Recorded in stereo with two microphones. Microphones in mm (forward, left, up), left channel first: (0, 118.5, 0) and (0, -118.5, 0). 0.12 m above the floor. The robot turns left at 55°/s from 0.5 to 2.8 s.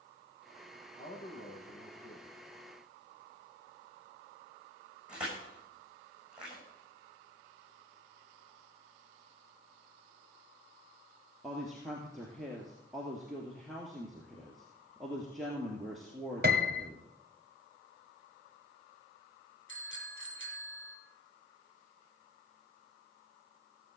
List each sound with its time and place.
1.0 s a man speaking: 140° left, 4.5 m; by 2.3 s 65° left, 4.5 m
5.1 s crushing: 5° right (ahead or behind), 9 m
11.4 s a woman speaking: centre (ahead or behind), 2 m
16.4 s a piano: 40° right (ahead or behind), 1.1 m
19.7 s a bicycle bell: 55° left (ahead or behind), 2.5 m